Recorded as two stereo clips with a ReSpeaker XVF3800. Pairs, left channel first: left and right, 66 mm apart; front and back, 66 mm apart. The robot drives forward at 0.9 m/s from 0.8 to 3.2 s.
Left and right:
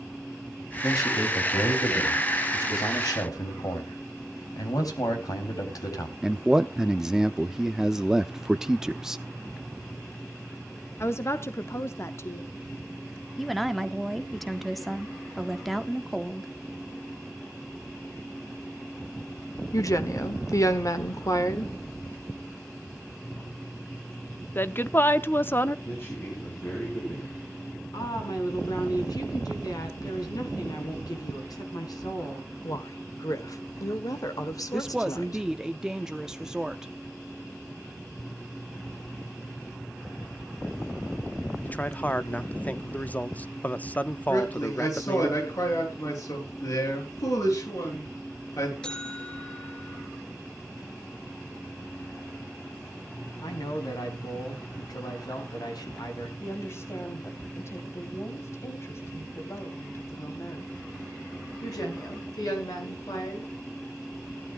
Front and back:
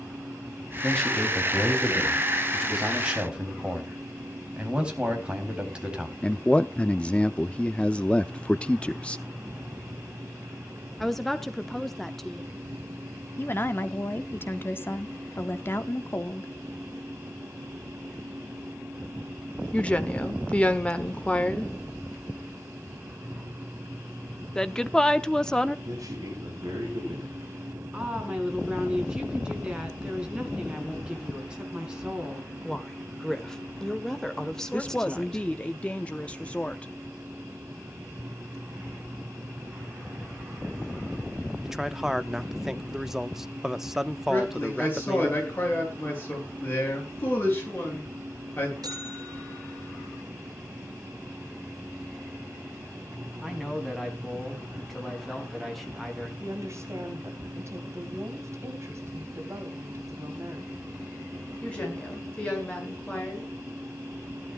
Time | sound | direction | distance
0.8 | a man speaking | 75° left | 4 m
6.2 | a man speaking | 25° right | 0.6 m
11.0 | a woman speaking | 85° left | 0.8 m
13.4 | a woman speaking | straight ahead | 1.4 m
19.7 | a woman speaking | 70° left | 1.4 m
24.6 | a woman speaking | 70° left | 0.7 m
25.9 | a man speaking | 145° left | 5.5 m
27.9 | a woman speaking | 105° left | 5 m
32.6 | a woman speaking | 80° left | 1.8 m
34.7 | a woman speaking | 25° right | 0.7 m
41.6 | a man speaking | 105° left | 0.7 m
44.3 | a man speaking | 60° left | 9.5 m
48.8 | a buzzer | 165° left | 7 m
53.4 | a man speaking | 90° left | 4 m
56.4 | a woman speaking | 140° left | 3 m
61.6 | a woman speaking | 75° left | 8 m